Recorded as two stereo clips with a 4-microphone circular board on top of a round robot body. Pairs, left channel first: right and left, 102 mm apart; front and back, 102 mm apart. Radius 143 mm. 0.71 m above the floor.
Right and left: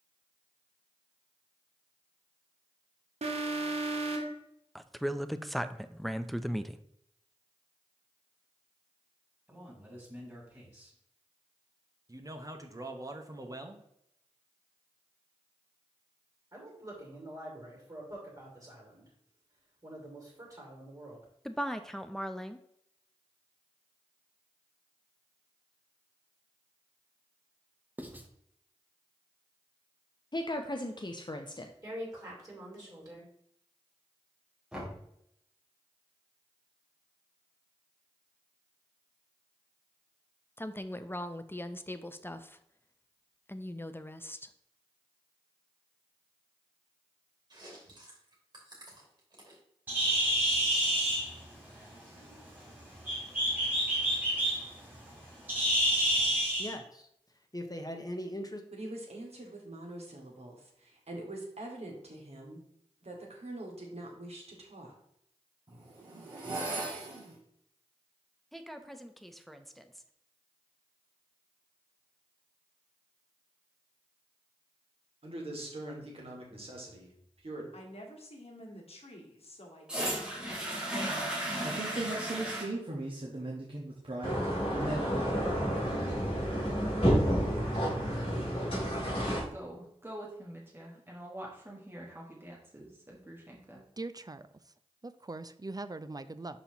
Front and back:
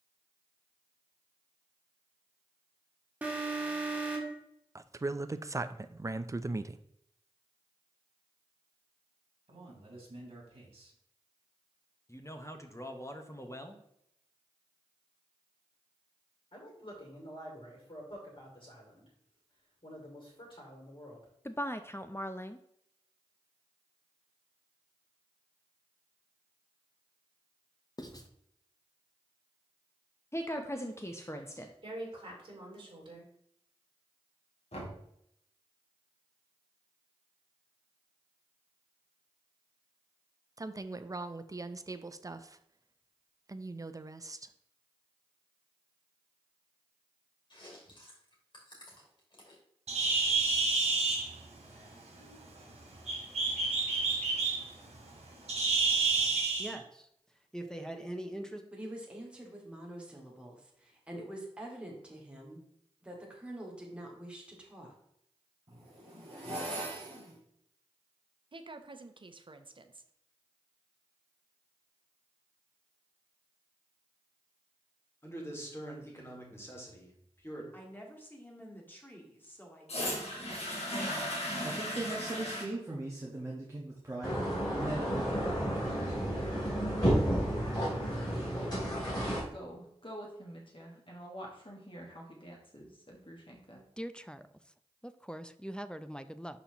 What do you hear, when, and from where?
3.2 s an alarm: 105° left, 1.3 m
4.8 s a man speaking: straight behind, 0.6 m
9.5 s a man speaking: 160° left, 3 m
12.1 s a man speaking: 50° left, 1.2 m
16.5 s a man speaking: 30° left, 2.5 m
21.4 s a woman speaking: 10° right, 0.6 m
28.0 s writing: 25° left, 1.1 m
30.3 s a woman speaking: 60° right, 0.7 m
31.8 s a woman speaking: 145° left, 3.5 m
34.7 s knocking: 5° left, 2 m
40.6 s a woman speaking: 150° right, 0.7 m
47.5 s chewing: 40° left, 2.5 m
49.9 s a bird: 165° left, 1.9 m
56.6 s a man speaking: 80° right, 1.2 m
58.7 s a woman speaking: 100° left, 1.9 m
65.7 s a zipper: 140° left, 4 m
68.5 s a woman speaking: straight behind, 0.9 m
75.2 s a man speaking: 65° left, 2 m
77.7 s a woman speaking: 70° right, 1.8 m
79.9 s a toilet flushing: 10° left, 1.9 m
81.6 s a man speaking: 120° left, 1.3 m
84.2 s a door slam: 55° right, 3 m
89.5 s a woman speaking: 25° left, 1.5 m
94.0 s a woman speaking: 75° left, 0.6 m